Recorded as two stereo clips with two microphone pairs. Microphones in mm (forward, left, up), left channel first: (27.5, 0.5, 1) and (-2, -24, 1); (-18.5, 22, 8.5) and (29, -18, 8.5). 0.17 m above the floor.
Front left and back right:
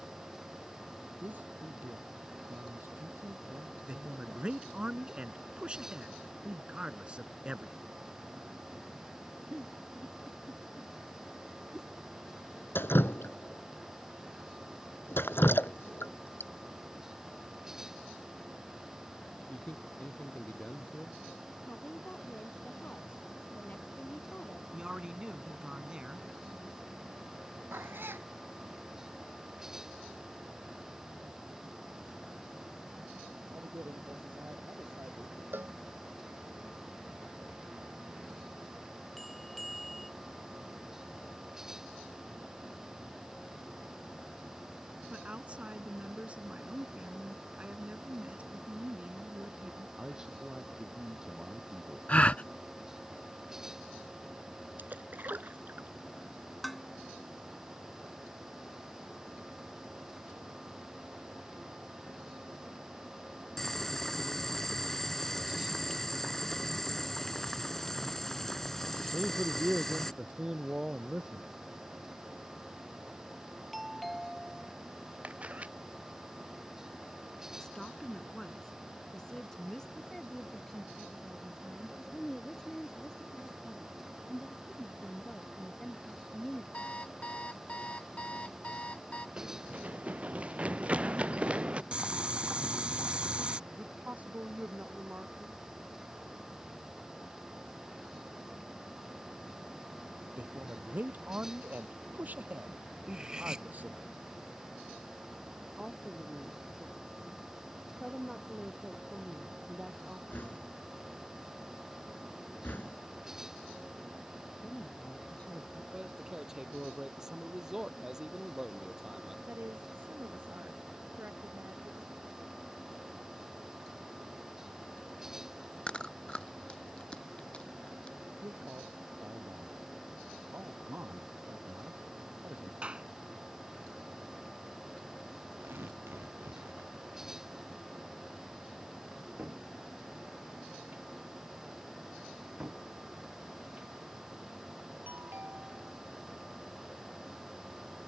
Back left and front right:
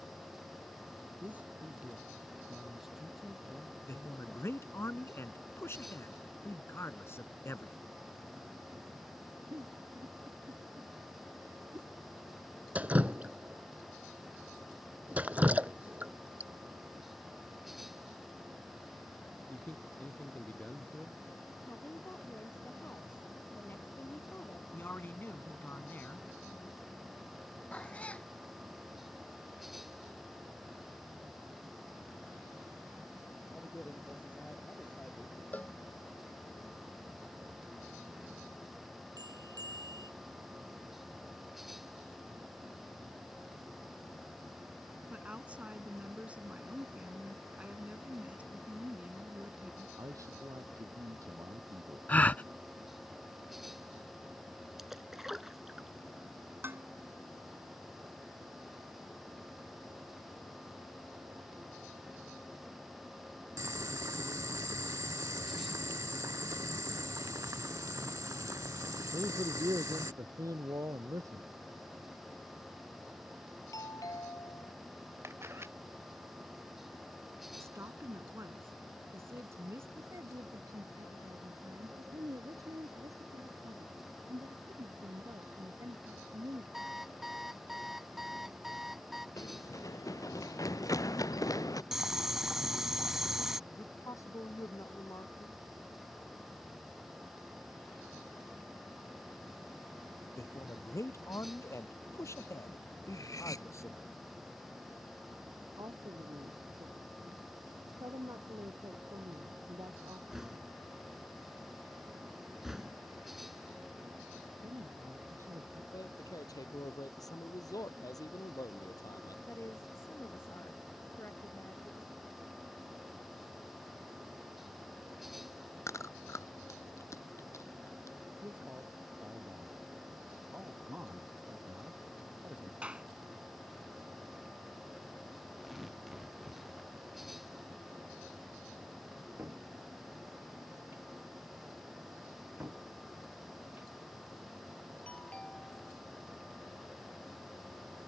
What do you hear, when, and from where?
1.2 s a man speaking: 105° right; by 4.5 s 140° right
3.9 s a man speaking: 165° left
9.5 s a giggle: 75° right
12.8 s dripping: 25° left
19.5 s a man speaking: 80° left
21.6 s a woman speaking: 85° left
24.7 s a man speaking: 165° left
27.7 s a cat meowing: 150° right
33.5 s a man speaking: 155° right
35.5 s a cowbell: 155° right
39.2 s a bell: 45° right
45.1 s a woman speaking: 100° right
50.0 s a man speaking: 70° right
52.1 s a gasp: 80° left
54.8 s a splash: 125° right
56.6 s dishes clattering: 45° right
63.6 s boiling: 40° right
69.1 s a man speaking: 70° right
73.7 s a doorbell: 130° left
75.2 s a camera shutter: 90° right
77.6 s a woman speaking: 30° right
80.0 s a woman speaking: 35° right
86.7 s an alarm clock: 45° left
89.4 s running footsteps: 170° left; by 91.8 s 160° left
91.9 s boiling: 115° right
93.7 s a woman speaking: 170° left
100.4 s a man speaking: 175° left
103.1 s cutlery clinking: 150° left
105.8 s a woman speaking: 60° right
110.3 s knocking: 40° left
114.6 s a woman speaking: 15° right
115.9 s a man speaking: 145° left
119.5 s a woman speaking: 175° right
125.9 s chewing: 100° left
128.4 s a man speaking: 105° right
132.8 s a clap: 100° right
135.6 s tearing paper: 130° right
139.4 s a cupboard door: 95° right
145.1 s a doorbell: 150° right